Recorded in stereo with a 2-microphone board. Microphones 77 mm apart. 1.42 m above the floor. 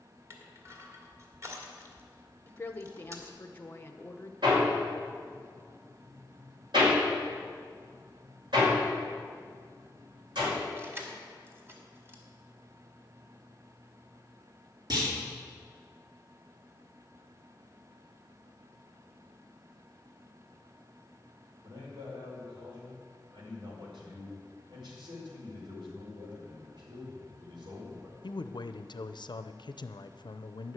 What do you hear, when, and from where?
0.3 s crushing: 40° right (ahead or behind), 1.7 m
2.5 s a woman speaking: 25° left (ahead or behind), 1.1 m
4.4 s hammering: 80° right, 6 m
10.8 s keys jangling: 30° right (ahead or behind), 1.8 m
14.9 s a clunk: 65° right (ahead or behind), 3.5 m
21.6 s a man speaking: 70° right (ahead or behind), 5 m
28.2 s a man speaking: 70° left (ahead or behind), 0.6 m